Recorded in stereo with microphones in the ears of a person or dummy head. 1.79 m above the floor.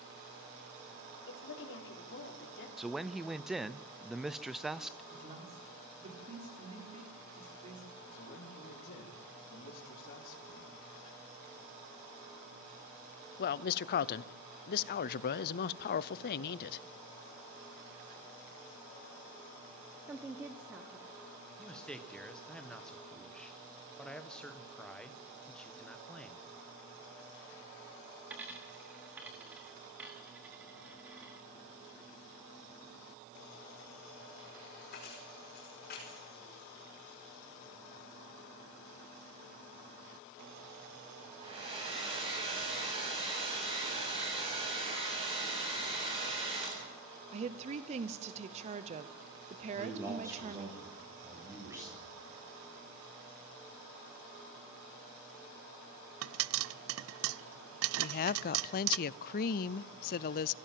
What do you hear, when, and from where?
1.3 s a woman speaking: 65° left (ahead or behind), 3.5 m
2.8 s a man speaking: centre (ahead or behind), 0.6 m
5.1 s a man speaking: 35° right (ahead or behind), 4.5 m
8.1 s a man speaking: 60° left (ahead or behind), 3.5 m
13.4 s a man speaking: 55° left (ahead or behind), 0.7 m
20.1 s a woman speaking: 10° right (ahead or behind), 1.3 m
21.6 s a man speaking: 5° left (ahead or behind), 1.7 m
28.3 s a dropped coin: 10° right (ahead or behind), 1.3 m
34.9 s keys jangling: 55° left (ahead or behind), 4.5 m
41.4 s a hair dryer: 30° right (ahead or behind), 8 m
47.3 s a woman speaking: 35° right (ahead or behind), 0.9 m
49.7 s a man speaking: 15° right (ahead or behind), 8 m
56.2 s a pop: 80° right, 0.6 m
58.0 s a woman speaking: 50° left (ahead or behind), 0.5 m